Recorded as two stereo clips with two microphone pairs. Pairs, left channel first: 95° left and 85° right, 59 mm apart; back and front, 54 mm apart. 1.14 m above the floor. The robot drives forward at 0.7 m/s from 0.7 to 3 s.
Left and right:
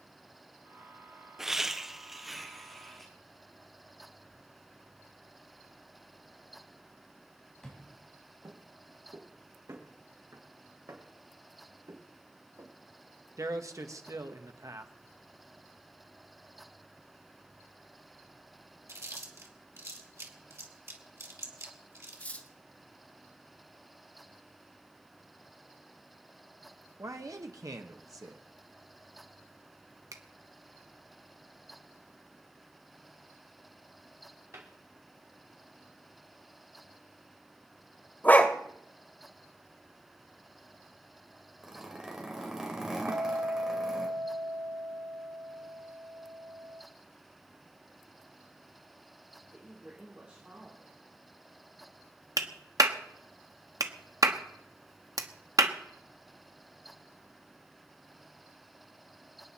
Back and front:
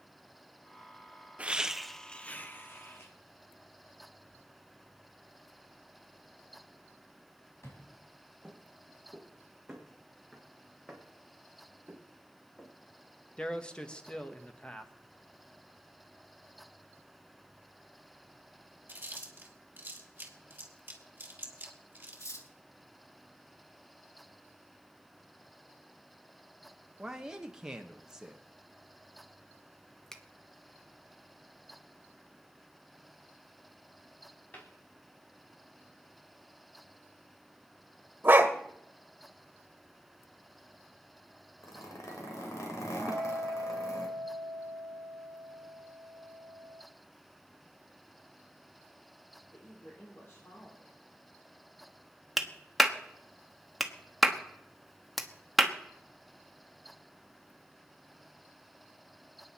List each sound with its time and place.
1.4 s laughter: straight ahead, 0.7 m; by 3.1 s straight behind, 1.0 m
4.3 s a thud: 175° left, 4 m
8.4 s footsteps: 75° right, 3.5 m; by 12.7 s 100° right, 6 m
13.4 s a man speaking: 105° right, 1.2 m
18.9 s chewing: 50° right, 2.5 m
22.1 s cutlery clinking: 160° left, 1.4 m
27.0 s a man speaking: 75° right, 1.0 m
30.1 s a finger snap: 100° right, 1.1 m
34.5 s a cupboard door: 120° right, 3 m
38.2 s a dog barking: 40° left, 1.4 m
41.6 s a zipper: 165° right, 3 m
43.1 s a guitar: 50° right, 0.5 m
49.5 s a woman speaking: 150° right, 3.5 m
52.4 s a clap: 85° right, 1.2 m